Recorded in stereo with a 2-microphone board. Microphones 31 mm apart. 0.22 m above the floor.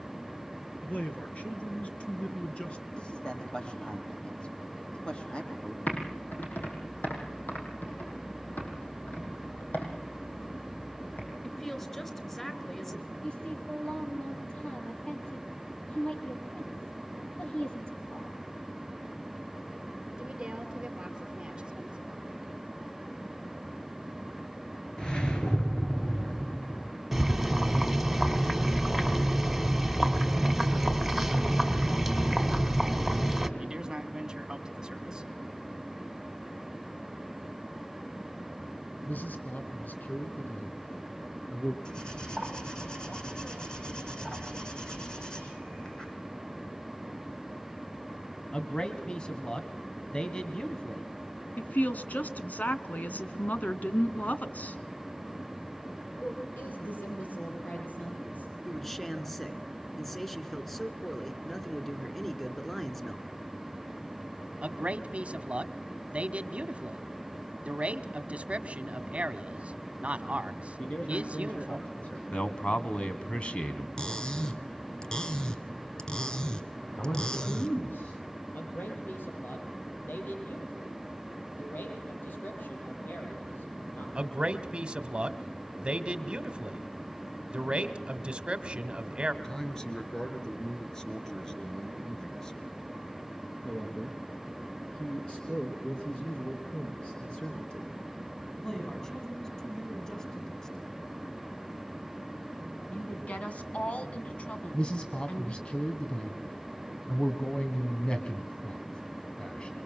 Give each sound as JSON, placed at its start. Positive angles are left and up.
{"t": 0.8, "sound": "a man speaking", "side_deg": 55, "distance_m": 3.0}
{"t": 2.9, "sound": "a man speaking", "side_deg": 30, "distance_m": 7.5}
{"t": 5.9, "sound": "typing on a keyboard", "side_deg": 70, "distance_m": 5.5}
{"t": 11.4, "sound": "a woman speaking", "side_deg": 15, "distance_m": 4.0}
{"t": 13.2, "sound": "a woman speaking", "side_deg": 25, "distance_m": 7.5}
{"t": 20.2, "sound": "a woman speaking", "side_deg": -25, "distance_m": 4.0}
{"t": 25.0, "sound": "a whoosh", "side_deg": 25, "distance_m": 3.5}
{"t": 27.1, "sound": "boiling", "side_deg": 0, "distance_m": 2.5}
{"t": 33.6, "sound": "a man speaking", "side_deg": -25, "distance_m": 2.0}
{"t": 39.0, "sound": "a man speaking", "side_deg": 65, "distance_m": 2.5}
{"t": 41.9, "sound": "cutlery clinking", "side_deg": 25, "distance_m": 7.5}
{"t": 48.5, "sound": "a man speaking", "side_deg": 25, "distance_m": 1.8}
{"t": 51.6, "sound": "a woman speaking", "side_deg": 55, "distance_m": 2.0}
{"t": 56.2, "sound": "a woman speaking", "side_deg": 65, "distance_m": 6.5}
{"t": 58.6, "sound": "a man speaking", "side_deg": 10, "distance_m": 2.5}
{"t": 64.6, "sound": "a man speaking", "side_deg": -45, "distance_m": 1.3}
{"t": 70.8, "sound": "a man speaking", "side_deg": 40, "distance_m": 4.5}
{"t": 72.3, "sound": "a man speaking", "side_deg": 35, "distance_m": 2.0}
{"t": 74.0, "sound": "cutlery clinking", "side_deg": 20, "distance_m": 1.6}
{"t": 76.9, "sound": "a man speaking", "side_deg": 80, "distance_m": 8.5}
{"t": 78.5, "sound": "a man speaking", "side_deg": 70, "distance_m": 8.5}
{"t": 84.2, "sound": "a man speaking", "side_deg": -35, "distance_m": 1.6}
{"t": 89.4, "sound": "a man speaking", "side_deg": 15, "distance_m": 4.0}
{"t": 93.7, "sound": "a man speaking", "side_deg": 35, "distance_m": 3.0}
{"t": 98.6, "sound": "a man speaking", "side_deg": 25, "distance_m": 9.5}
{"t": 102.9, "sound": "a woman speaking", "side_deg": 45, "distance_m": 2.5}
{"t": 104.7, "sound": "a man speaking", "side_deg": 30, "distance_m": 2.0}